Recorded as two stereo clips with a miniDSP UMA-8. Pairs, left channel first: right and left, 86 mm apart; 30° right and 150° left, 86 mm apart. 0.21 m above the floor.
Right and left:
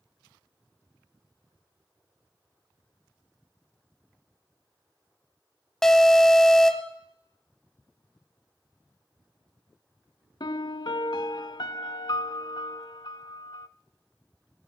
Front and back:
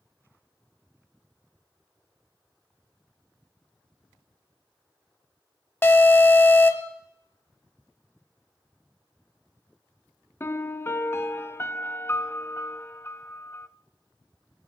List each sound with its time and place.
5.8 s an alarm: 15° right, 0.9 m
10.4 s a piano: 85° right, 0.6 m